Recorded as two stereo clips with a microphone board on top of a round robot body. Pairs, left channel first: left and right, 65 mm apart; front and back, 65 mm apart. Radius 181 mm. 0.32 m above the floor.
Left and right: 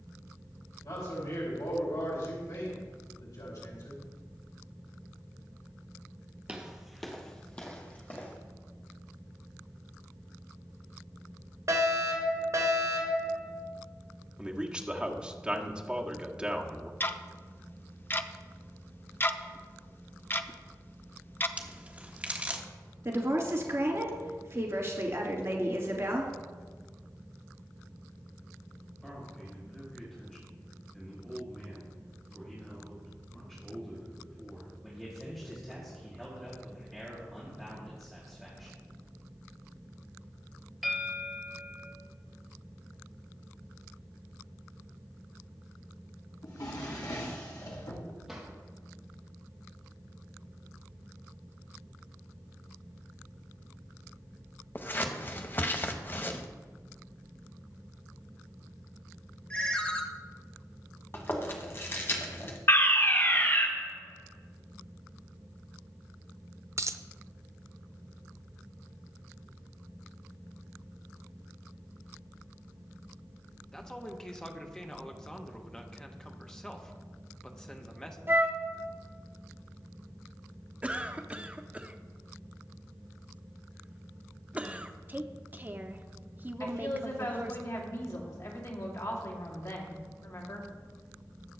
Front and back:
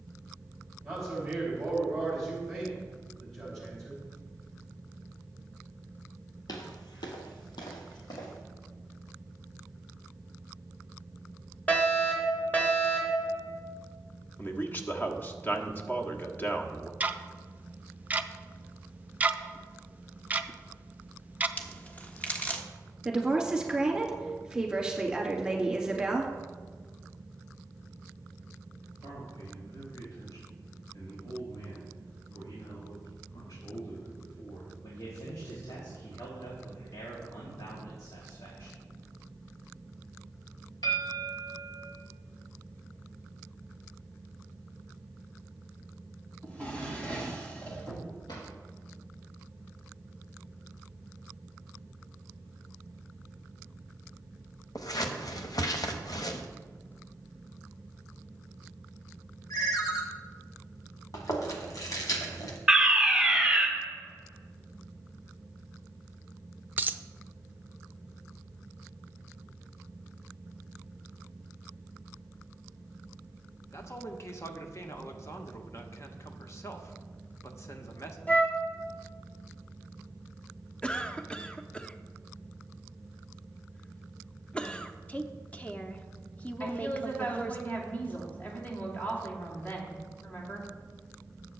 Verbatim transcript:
Not so near to Beauregard as you think, the judge answered. When they reached the house, Diamond's father got down and worked. The divorce is granted? Feverishly uttered Lady Isabel. Carl paid every attention, and the old man, for he now looked much older than before. When he had finished his task, he held it up with an air of unbounded satisfaction. That's all in case Agrafena Alexandrovna can't come herself, but sends a message. Take care. He will I make feel as if I was going to have measles. Everything looked awfully wrong then, remember?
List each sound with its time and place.
0.8 s a man speaking: 90° left, 3 m
6.5 s footsteps: 20° right, 0.7 m; by 8.4 s 25° left, 1.7 m
11.7 s a fire alarm: 65° right, 3.5 m
14.4 s a man speaking: 25° right, 1.6 m
17.0 s ticking: 125° left, 0.7 m
21.6 s a crack: 40° right, 1.4 m
23.1 s a woman speaking: 105° right, 1.7 m
29.0 s a man speaking: 5° left, 4 m
34.8 s a man speaking: straight ahead, 3 m
40.8 s a bell: straight ahead, 2.5 m
46.4 s a drawer: 65° left, 2.5 m
48.3 s a drawer: 5° right, 3.5 m
54.8 s scissors: 30° left, 0.7 m
59.5 s a ringtone: 20° left, 1.6 m
61.1 s chewing: 35° left, 1.5 m
62.7 s a fire alarm: 100° left, 2.5 m
66.8 s a dropped coin: 120° right, 0.6 m
73.7 s a man speaking: 15° left, 1.4 m
78.3 s a flute: 50° right, 1.3 m
80.8 s a cough: 50° right, 0.9 m
85.1 s a woman speaking: 55° right, 1.1 m
86.6 s a woman speaking: 60° left, 2.5 m